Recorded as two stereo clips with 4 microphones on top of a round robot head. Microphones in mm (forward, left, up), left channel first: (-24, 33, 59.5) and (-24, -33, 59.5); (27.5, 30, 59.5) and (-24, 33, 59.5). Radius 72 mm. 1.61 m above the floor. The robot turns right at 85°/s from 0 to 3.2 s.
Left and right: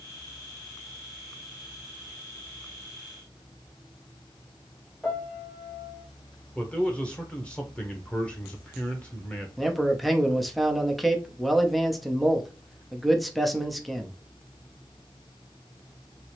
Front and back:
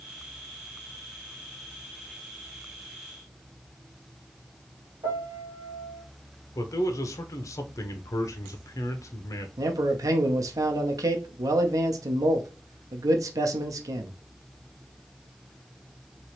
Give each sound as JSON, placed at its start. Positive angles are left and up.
{"t": 5.0, "sound": "a piano", "azimuth_deg": 170, "distance_m": 1.5}
{"t": 6.5, "sound": "a man speaking", "azimuth_deg": 15, "distance_m": 0.7}
{"t": 9.6, "sound": "a man speaking", "azimuth_deg": 180, "distance_m": 0.8}